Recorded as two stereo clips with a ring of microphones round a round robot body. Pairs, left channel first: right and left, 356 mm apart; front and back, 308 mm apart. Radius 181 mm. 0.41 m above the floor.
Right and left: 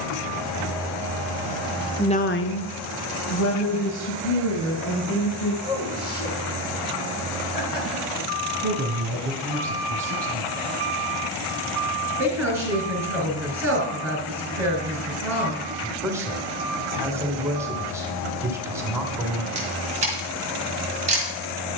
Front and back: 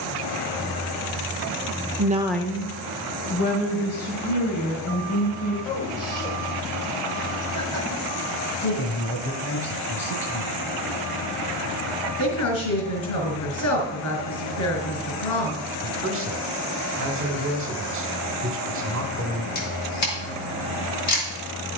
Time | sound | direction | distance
2.0 | a woman speaking | 165° right | 0.9 m
5.6 | a man speaking | 20° right | 6.5 m
8.6 | a man speaking | 40° left | 3.5 m
12.2 | a woman speaking | 35° left | 5 m
15.8 | a man speaking | 170° left | 1.8 m
19.6 | a camera shutter | 20° left | 3 m